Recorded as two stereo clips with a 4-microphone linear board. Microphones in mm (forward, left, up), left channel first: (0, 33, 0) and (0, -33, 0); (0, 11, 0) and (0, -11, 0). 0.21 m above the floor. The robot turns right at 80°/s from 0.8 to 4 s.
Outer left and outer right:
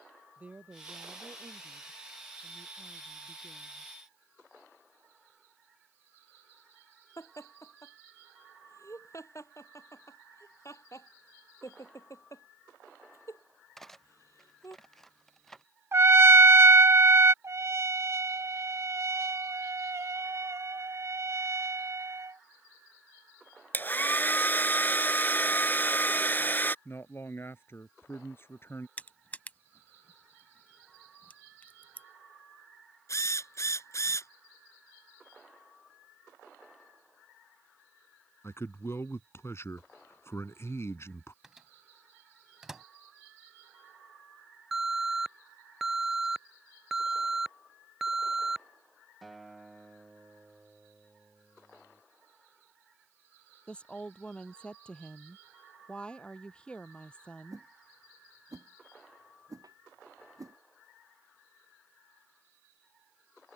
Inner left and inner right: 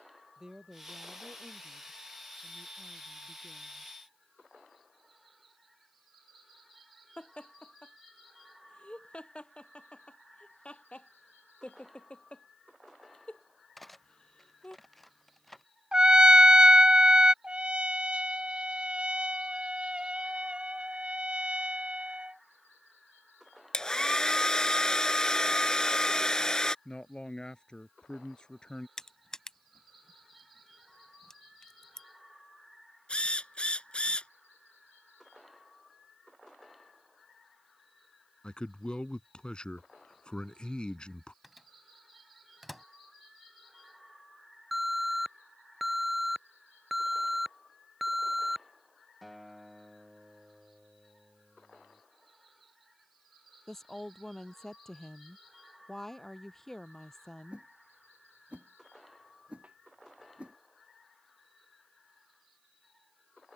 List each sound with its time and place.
0.4 s a woman speaking: 160° right; by 3.9 s 90° left
7.2 s laughter: 50° left (ahead or behind)
13.8 s cutlery clinking: 5° left (ahead or behind)
15.9 s a trumpet: 50° right (ahead or behind)
17.4 s a trumpet: 50° right (ahead or behind)
23.7 s a hair dryer: 35° left (ahead or behind)
26.9 s a man speaking: 40° left (ahead or behind)
29.0 s crushing: 25° left (ahead or behind)
33.1 s a drill: 50° left (ahead or behind)
38.4 s a man speaking: 45° left (ahead or behind)
41.4 s a microwave: 10° right (ahead or behind)
44.7 s an alarm: 5° right (ahead or behind)
49.2 s a guitar: 5° right (ahead or behind)
53.7 s a woman speaking: 20° left (ahead or behind)
57.5 s a whoosh: 70° right (ahead or behind)
59.6 s a snare drum: 80° right